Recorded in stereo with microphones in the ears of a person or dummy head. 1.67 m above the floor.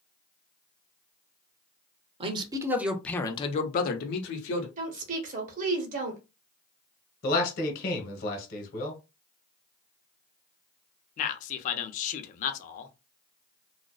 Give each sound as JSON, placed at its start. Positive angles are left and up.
{"t": 2.2, "sound": "a man speaking", "side_deg": -30, "distance_m": 0.8}
{"t": 4.8, "sound": "a woman speaking", "side_deg": -45, "distance_m": 1.0}
{"t": 7.2, "sound": "a man speaking", "side_deg": 55, "distance_m": 1.3}
{"t": 11.2, "sound": "a man speaking", "side_deg": 45, "distance_m": 0.6}